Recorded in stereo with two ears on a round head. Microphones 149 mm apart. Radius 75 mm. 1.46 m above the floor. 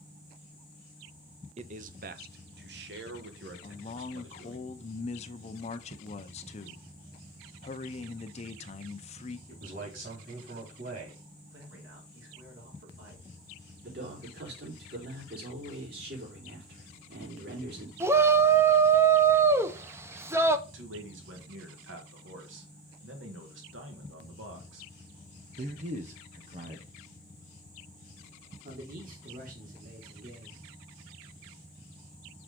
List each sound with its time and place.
1.6 s a man speaking: 40° right (ahead or behind), 0.6 m; by 4.6 s 85° right, 2 m
3.6 s a man speaking: 40° left (ahead or behind), 0.7 m
9.5 s a man speaking: 60° right (ahead or behind), 4 m
11.5 s a man speaking: 90° right, 4 m
13.8 s a man speaking: 75° right (ahead or behind), 4 m
18.0 s a shout: 15° right (ahead or behind), 0.7 m
20.7 s a man speaking: 90° right, 1.7 m
25.6 s a man speaking: 40° right (ahead or behind), 1.0 m
28.6 s a man speaking: 55° right (ahead or behind), 2.0 m